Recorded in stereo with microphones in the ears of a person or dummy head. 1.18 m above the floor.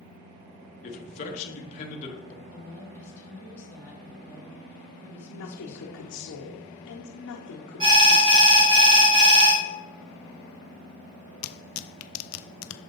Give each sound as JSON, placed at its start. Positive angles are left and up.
{"t": 0.8, "sound": "a man speaking", "side_deg": 40, "distance_m": 1.3}
{"t": 2.5, "sound": "a woman speaking", "side_deg": 10, "distance_m": 2.5}
{"t": 5.3, "sound": "a woman speaking", "side_deg": 60, "distance_m": 0.8}
{"t": 7.8, "sound": "an alarm", "side_deg": -30, "distance_m": 1.6}
{"t": 11.4, "sound": "tearing paper", "side_deg": 80, "distance_m": 0.6}